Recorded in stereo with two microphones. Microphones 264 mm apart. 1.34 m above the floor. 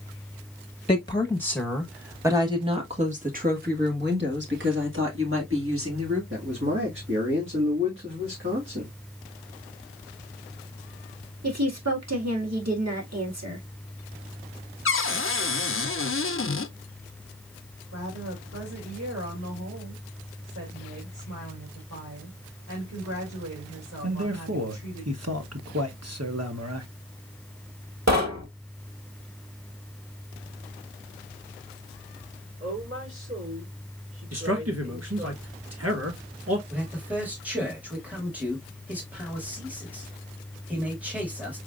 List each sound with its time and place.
0.9 s a woman speaking: 20° left (ahead or behind), 1.3 m; by 6.2 s 55° right (ahead or behind), 3 m
6.3 s a man speaking: 50° right (ahead or behind), 2.5 m
11.4 s a woman speaking: 75° right (ahead or behind), 2.0 m
14.8 s a cupboard door: 50° left (ahead or behind), 0.5 m
17.9 s a woman speaking: 80° right, 3 m
24.0 s a man speaking: 70° right (ahead or behind), 1.2 m
28.1 s knocking: 80° right, 1.4 m
32.6 s a woman speaking: 60° right (ahead or behind), 4 m
34.3 s a man speaking: 65° right (ahead or behind), 1.8 m
36.7 s a man speaking: 5° right (ahead or behind), 2.5 m